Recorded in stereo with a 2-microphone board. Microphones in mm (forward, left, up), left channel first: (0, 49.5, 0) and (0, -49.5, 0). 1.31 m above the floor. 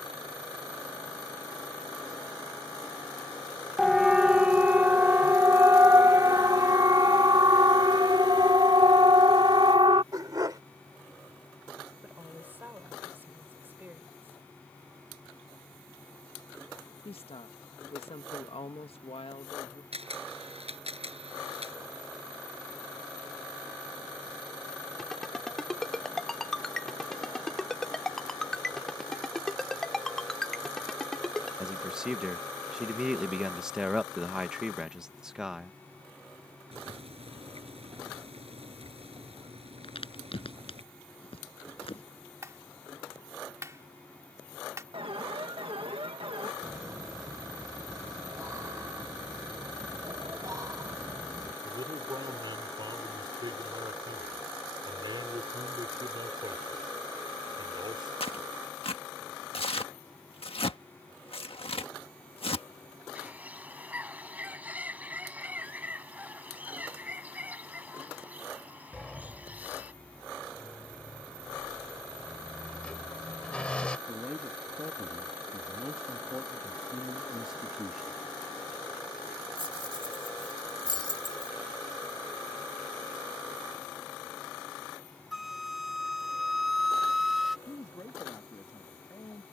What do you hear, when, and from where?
3.8 s a siren: 5° right (ahead or behind); by 10.0 s 55° right (ahead or behind)
10.1 s a dog barking: 40° right (ahead or behind)
12.0 s a woman speaking: 20° right (ahead or behind)
17.1 s a woman speaking: 75° left (ahead or behind)
19.9 s a camera shutter: 90° right
25.0 s a ringtone: 5° left (ahead or behind)
31.6 s a man speaking: 5° right (ahead or behind)
36.7 s boiling: 80° right
39.8 s a crack: 70° left (ahead or behind)
42.4 s a clap: 30° right (ahead or behind)
44.9 s an alarm: 65° right (ahead or behind)
46.6 s laughter: 35° right (ahead or behind)
51.6 s a man speaking: 50° right (ahead or behind)
58.2 s tearing paper: 70° left (ahead or behind)
63.1 s a bird: 15° right (ahead or behind)
68.9 s a sliding door: 10° left (ahead or behind)
74.1 s a man speaking: 5° right (ahead or behind)
79.6 s keys jangling: 50° right (ahead or behind)
85.3 s a flute: 5° right (ahead or behind)
87.7 s a man speaking: 35° left (ahead or behind)